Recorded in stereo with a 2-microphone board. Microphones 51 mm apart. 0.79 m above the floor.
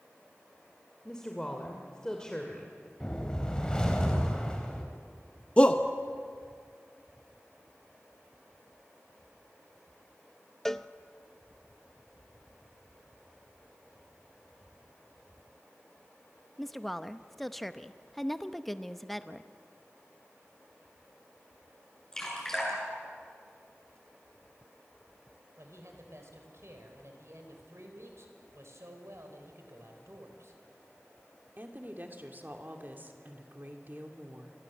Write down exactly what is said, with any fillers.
Mister Waller, still chirpy. Oh! Mister Waller, still chirpy, had nothing but good news of Edward. But he had the best of care, and at the end of three weeks was so well that he could go outdoors. Anthony Dexter saw all this and a great deal more.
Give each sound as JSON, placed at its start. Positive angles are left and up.
{"t": 1.1, "sound": "a woman speaking", "side_deg": 15, "distance_m": 2.5}
{"t": 3.0, "sound": "a whoosh", "side_deg": 15, "distance_m": 3.5}
{"t": 5.6, "sound": "a shout", "side_deg": 25, "distance_m": 1.0}
{"t": 10.7, "sound": "a cowbell", "side_deg": 10, "distance_m": 0.6}
{"t": 16.6, "sound": "a woman speaking", "side_deg": 5, "distance_m": 0.8}
{"t": 22.1, "sound": "dripping", "side_deg": 10, "distance_m": 8.0}
{"t": 25.6, "sound": "a man speaking", "side_deg": -65, "distance_m": 4.5}
{"t": 31.6, "sound": "a woman speaking", "side_deg": -40, "distance_m": 2.5}